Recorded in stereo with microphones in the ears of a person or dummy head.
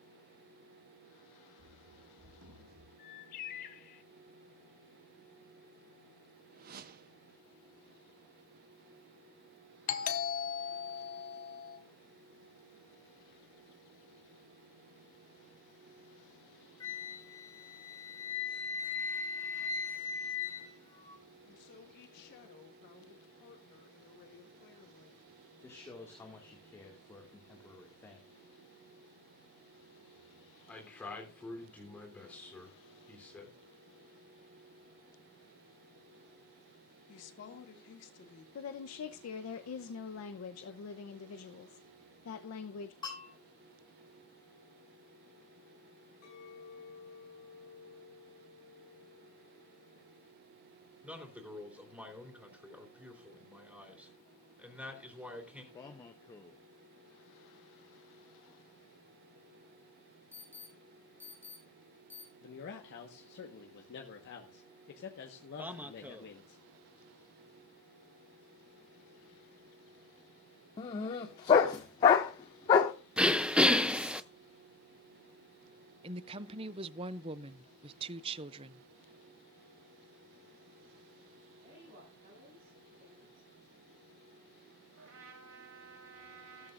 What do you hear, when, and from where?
1.6 s running footsteps: 70° right (ahead or behind), 5 m; by 2.9 s 75° right (ahead or behind), 4.5 m
3.0 s a bird: 35° left (ahead or behind), 0.9 m
6.5 s a whoosh: 50° right (ahead or behind), 1.0 m
9.9 s a doorbell: 45° left (ahead or behind), 1.3 m
16.8 s a flute: 20° left (ahead or behind), 6 m
21.4 s a woman speaking: 60° left (ahead or behind), 2.5 m
25.6 s a man speaking: 15° left (ahead or behind), 2 m
30.7 s a man speaking: 10° left (ahead or behind), 3.5 m
37.1 s a woman speaking: 70° left (ahead or behind), 2.5 m
38.5 s a woman speaking: 70° left (ahead or behind), 0.8 m
43.0 s a bell: 20° left (ahead or behind), 8.5 m
46.2 s a clink: 45° left (ahead or behind), 8.5 m
51.0 s a man speaking: 5° right (ahead or behind), 3 m
55.7 s a man speaking: 25° left (ahead or behind), 0.9 m
60.3 s an alarm: 10° left (ahead or behind), 3.5 m
62.4 s a man speaking: 65° left (ahead or behind), 1.4 m
65.6 s a man speaking: 5° right (ahead or behind), 1.4 m
70.8 s a dog barking: 15° left (ahead or behind), 0.8 m
73.2 s throat clearing: 5° right (ahead or behind), 0.6 m
76.0 s a woman speaking: 30° right (ahead or behind), 0.6 m
81.6 s a woman speaking: 35° right (ahead or behind), 8 m
85.0 s a trumpet: 65° right (ahead or behind), 2.5 m